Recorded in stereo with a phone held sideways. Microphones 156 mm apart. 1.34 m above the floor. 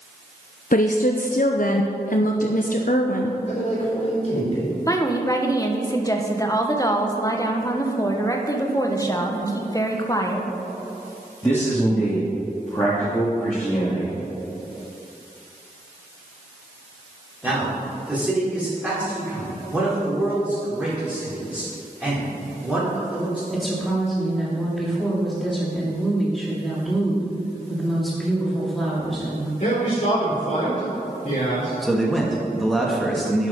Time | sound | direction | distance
0.7 | a woman speaking | 60° left (ahead or behind) | 0.7 m
3.5 | a man speaking | 45° left (ahead or behind) | 4 m
4.9 | a woman speaking | 20° left (ahead or behind) | 1.1 m
11.4 | a man speaking | 10° left (ahead or behind) | 2 m
17.4 | a man speaking | 10° right (ahead or behind) | 4 m
23.5 | a woman speaking | centre (ahead or behind) | 3 m
29.6 | a man speaking | 50° left (ahead or behind) | 3.5 m
31.8 | a man speaking | centre (ahead or behind) | 1.5 m